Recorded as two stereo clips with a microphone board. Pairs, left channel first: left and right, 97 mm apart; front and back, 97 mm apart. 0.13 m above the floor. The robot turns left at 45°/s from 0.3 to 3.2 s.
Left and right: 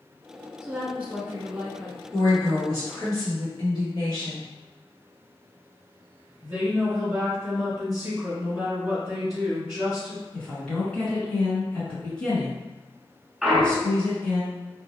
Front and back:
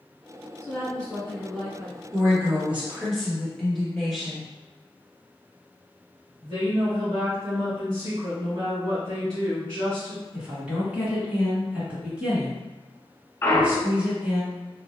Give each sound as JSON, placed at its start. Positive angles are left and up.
{"t": 0.6, "sound": "a woman speaking", "azimuth_deg": -35, "distance_m": 1.1}
{"t": 2.1, "sound": "a woman speaking", "azimuth_deg": 135, "distance_m": 1.4}
{"t": 6.4, "sound": "a woman speaking", "azimuth_deg": -165, "distance_m": 1.6}
{"t": 10.3, "sound": "a woman speaking", "azimuth_deg": 140, "distance_m": 1.5}
{"t": 13.4, "sound": "a clunk", "azimuth_deg": -5, "distance_m": 0.7}